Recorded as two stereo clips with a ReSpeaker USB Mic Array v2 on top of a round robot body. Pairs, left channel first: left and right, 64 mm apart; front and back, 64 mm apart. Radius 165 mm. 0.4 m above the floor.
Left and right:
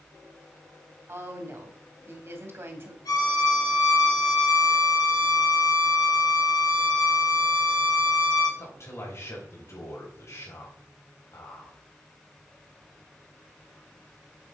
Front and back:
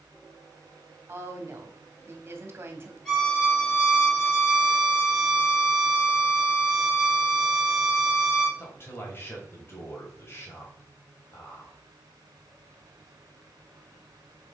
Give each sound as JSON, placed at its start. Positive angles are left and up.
{"t": 1.1, "sound": "a woman speaking", "azimuth_deg": -130, "distance_m": 2.0}
{"t": 3.0, "sound": "a violin", "azimuth_deg": 85, "distance_m": 3.0}
{"t": 8.6, "sound": "a man speaking", "azimuth_deg": 50, "distance_m": 3.0}